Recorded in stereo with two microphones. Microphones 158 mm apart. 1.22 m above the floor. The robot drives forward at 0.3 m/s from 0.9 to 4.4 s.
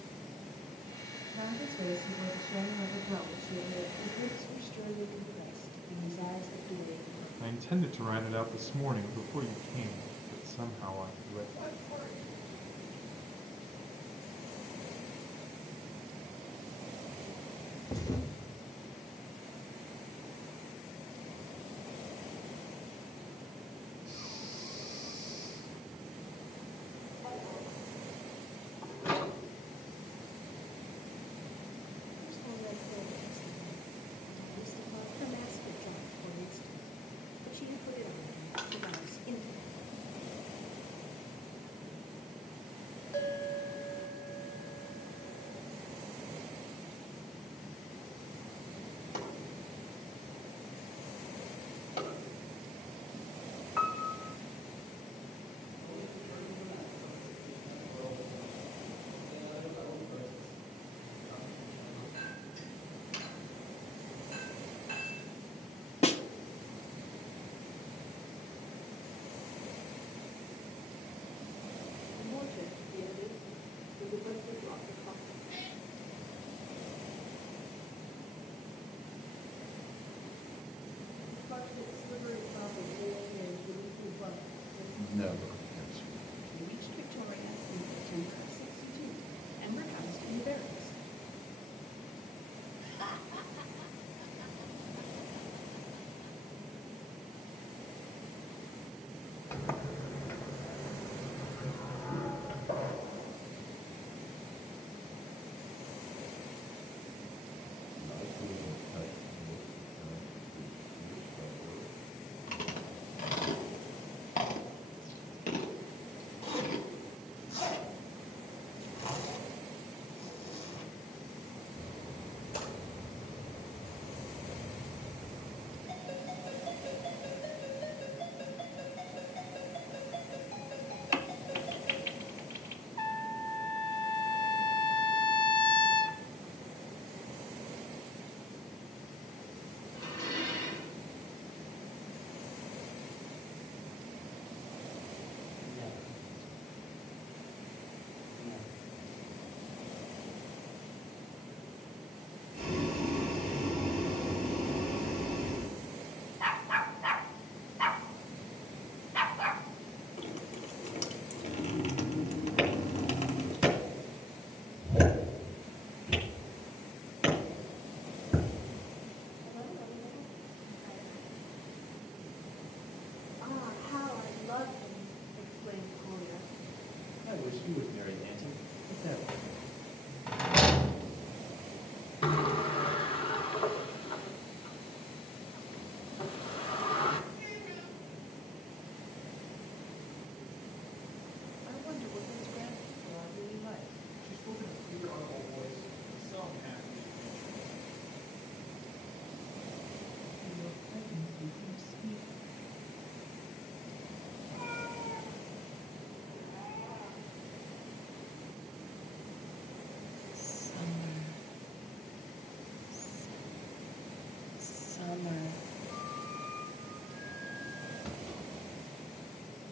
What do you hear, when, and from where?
1.4 s a woman speaking: 40° right (ahead or behind), 0.8 m; by 3.9 s 20° right (ahead or behind), 1.4 m
4.0 s a woman speaking: 75° left (ahead or behind), 1.7 m
7.4 s a man speaking: 20° right (ahead or behind), 0.5 m
11.5 s a man speaking: 80° left, 2.5 m
17.9 s a thud: 25° left (ahead or behind), 0.6 m
24.1 s breathing: 55° left (ahead or behind), 3.5 m
27.2 s a drawer: 15° left (ahead or behind), 3.5 m
32.2 s a woman speaking: 70° left (ahead or behind), 1.3 m
35.2 s a woman speaking: 70° left (ahead or behind), 0.8 m
38.5 s crushing: 10° right (ahead or behind), 1.6 m
43.1 s a bell: 15° left (ahead or behind), 0.6 m
49.1 s chopping: 65° left (ahead or behind), 2.5 m
53.8 s a piano: 5° right (ahead or behind), 0.6 m
55.6 s a man speaking: 45° left (ahead or behind), 5.5 m
62.1 s a clink: 65° left (ahead or behind), 4 m
66.0 s a snare drum: 45° left (ahead or behind), 0.6 m
72.2 s a woman speaking: 65° left (ahead or behind), 2.5 m
75.5 s a cat meowing: 55° left (ahead or behind), 1.2 m
81.3 s a woman speaking: 55° left (ahead or behind), 2.5 m
85.0 s a man speaking: 5° left (ahead or behind), 1.1 m
86.5 s a woman speaking: 70° left (ahead or behind), 1.5 m
92.8 s laughter: 70° left (ahead or behind), 2 m
99.5 s a sliding door: 15° left (ahead or behind), 0.8 m
102.5 s a gunshot: 90° left, 3 m
108.0 s a man speaking: 15° left (ahead or behind), 2.5 m
112.5 s chewing: 65° left (ahead or behind), 1.2 m
116.4 s a zipper: 40° left (ahead or behind), 1.7 m
121.8 s a splash: 80° left, 4 m
125.9 s a ringtone: 50° left (ahead or behind), 5 m
131.1 s a crack: 20° right (ahead or behind), 0.7 m
133.0 s a trumpet: 30° left (ahead or behind), 0.8 m
139.9 s dishes clattering: 25° left (ahead or behind), 1.5 m
145.6 s a man speaking: 10° right (ahead or behind), 4 m
148.3 s a man speaking: 45° left (ahead or behind), 3 m
152.5 s boiling: 80° left, 4 m
156.4 s a dog barking: 15° left (ahead or behind), 2 m
160.2 s dripping: 50° left (ahead or behind), 0.9 m
162.6 s a clap: 5° right (ahead or behind), 2.5 m
169.4 s a woman speaking: 45° left (ahead or behind), 1.2 m
173.4 s a woman speaking: 65° left (ahead or behind), 2.5 m
177.2 s a man speaking: 60° left (ahead or behind), 2.5 m
179.3 s a rattle: 5° left (ahead or behind), 0.9 m
182.2 s a sliding door: 35° left (ahead or behind), 0.7 m
187.3 s a child speaking: 80° left, 5 m
191.7 s a woman speaking: centre (ahead or behind), 1.4 m
194.2 s a man speaking: 5° right (ahead or behind), 1.4 m
200.4 s a woman speaking: centre (ahead or behind), 2 m
204.4 s a cat meowing: 50° left (ahead or behind), 3 m
210.3 s whispering: 50° left (ahead or behind), 0.7 m
215.9 s a flute: 15° left (ahead or behind), 2.5 m
218.1 s a clunk: 5° right (ahead or behind), 1.8 m